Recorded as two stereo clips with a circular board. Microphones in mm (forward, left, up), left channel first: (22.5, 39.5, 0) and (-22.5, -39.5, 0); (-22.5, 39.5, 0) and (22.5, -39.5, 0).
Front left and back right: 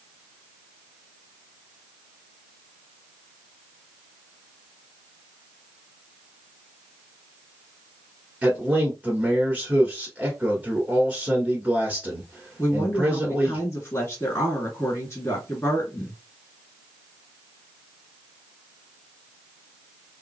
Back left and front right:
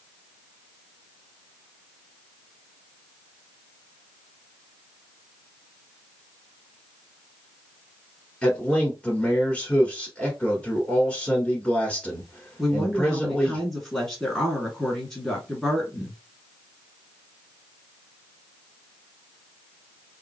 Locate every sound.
8.4 s a man speaking: 175° right, 1.1 m
12.6 s a woman speaking: 40° left, 1.7 m